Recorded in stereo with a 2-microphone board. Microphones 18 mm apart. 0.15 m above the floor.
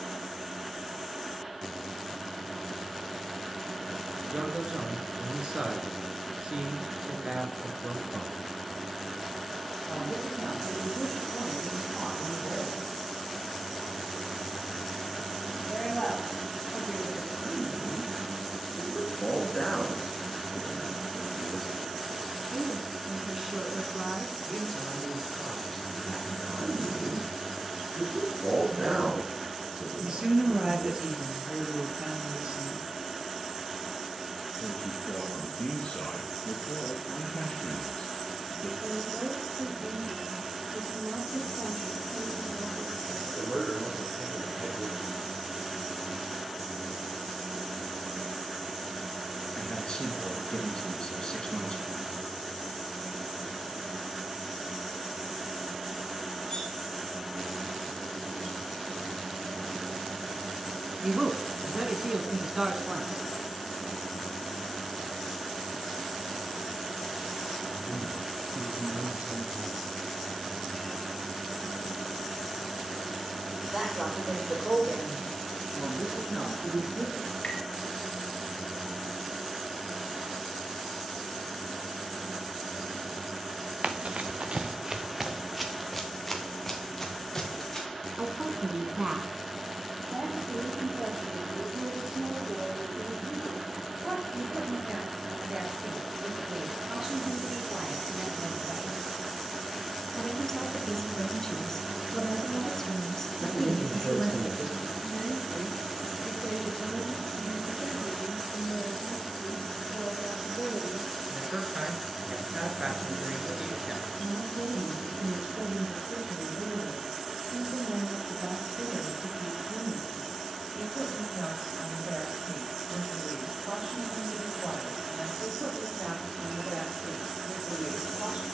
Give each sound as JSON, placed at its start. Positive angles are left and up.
{"t": 4.3, "sound": "a man speaking", "side_deg": -45, "distance_m": 2.0}
{"t": 9.9, "sound": "a man speaking", "side_deg": 5, "distance_m": 3.5}
{"t": 15.7, "sound": "a woman speaking", "side_deg": 40, "distance_m": 3.5}
{"t": 17.3, "sound": "a man speaking", "side_deg": 25, "distance_m": 1.9}
{"t": 22.5, "sound": "a woman speaking", "side_deg": -20, "distance_m": 1.4}
{"t": 24.5, "sound": "a man speaking", "side_deg": 20, "distance_m": 2.5}
{"t": 26.5, "sound": "a man speaking", "side_deg": -40, "distance_m": 2.0}
{"t": 30.0, "sound": "a woman speaking", "side_deg": -45, "distance_m": 2.5}
{"t": 34.6, "sound": "a man speaking", "side_deg": 55, "distance_m": 2.0}
{"t": 38.8, "sound": "a woman speaking", "side_deg": -50, "distance_m": 4.5}
{"t": 43.1, "sound": "a man speaking", "side_deg": -65, "distance_m": 4.0}
{"t": 49.5, "sound": "a man speaking", "side_deg": 40, "distance_m": 2.0}
{"t": 56.5, "sound": "cutlery clinking", "side_deg": 35, "distance_m": 1.6}
{"t": 61.0, "sound": "a man speaking", "side_deg": -30, "distance_m": 1.2}
{"t": 67.8, "sound": "a man speaking", "side_deg": -75, "distance_m": 5.0}
{"t": 73.7, "sound": "a man speaking", "side_deg": -25, "distance_m": 6.0}
{"t": 75.8, "sound": "a man speaking", "side_deg": -40, "distance_m": 1.4}
{"t": 77.4, "sound": "tapping", "side_deg": 55, "distance_m": 2.0}
{"t": 83.8, "sound": "running footsteps", "side_deg": -80, "distance_m": 1.0}
{"t": 88.2, "sound": "a woman speaking", "side_deg": -35, "distance_m": 1.2}
{"t": 90.1, "sound": "a woman speaking", "side_deg": -25, "distance_m": 4.5}
{"t": 94.3, "sound": "a woman speaking", "side_deg": -30, "distance_m": 2.5}
{"t": 100.1, "sound": "a woman speaking", "side_deg": 25, "distance_m": 1.4}
{"t": 103.4, "sound": "a man speaking", "side_deg": -30, "distance_m": 4.0}
{"t": 105.0, "sound": "a woman speaking", "side_deg": 50, "distance_m": 3.0}
{"t": 111.3, "sound": "a man speaking", "side_deg": -35, "distance_m": 2.0}
{"t": 114.2, "sound": "a woman speaking", "side_deg": -60, "distance_m": 3.0}
{"t": 120.7, "sound": "a woman speaking", "side_deg": -30, "distance_m": 6.0}
{"t": 125.4, "sound": "a woman speaking", "side_deg": -70, "distance_m": 5.0}